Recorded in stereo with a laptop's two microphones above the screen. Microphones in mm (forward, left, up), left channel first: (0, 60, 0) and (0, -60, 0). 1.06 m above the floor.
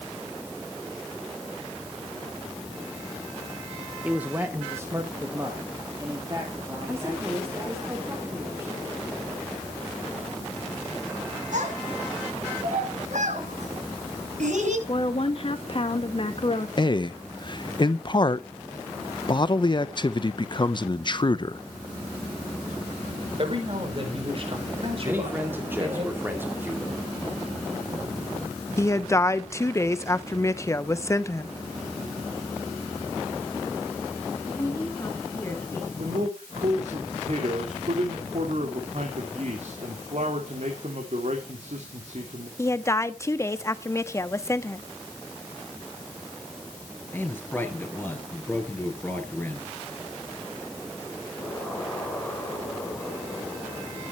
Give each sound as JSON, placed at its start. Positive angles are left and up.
{"t": 4.0, "sound": "a man speaking", "side_deg": -10, "distance_m": 0.9}
{"t": 6.9, "sound": "a woman speaking", "side_deg": -20, "distance_m": 3.0}
{"t": 11.5, "sound": "a child speaking", "side_deg": -75, "distance_m": 7.0}
{"t": 14.9, "sound": "a woman speaking", "side_deg": 50, "distance_m": 1.8}
{"t": 16.8, "sound": "a man speaking", "side_deg": 40, "distance_m": 0.8}
{"t": 23.4, "sound": "a man speaking", "side_deg": -45, "distance_m": 4.5}
{"t": 25.0, "sound": "a man speaking", "side_deg": -15, "distance_m": 2.0}
{"t": 28.8, "sound": "a woman speaking", "side_deg": 25, "distance_m": 0.8}
{"t": 34.5, "sound": "a woman speaking", "side_deg": 25, "distance_m": 6.0}
{"t": 36.0, "sound": "a man speaking", "side_deg": -65, "distance_m": 2.5}
{"t": 42.6, "sound": "a woman speaking", "side_deg": 20, "distance_m": 1.4}
{"t": 47.1, "sound": "a man speaking", "side_deg": 15, "distance_m": 9.0}
{"t": 51.4, "sound": "an explosion", "side_deg": 10, "distance_m": 5.5}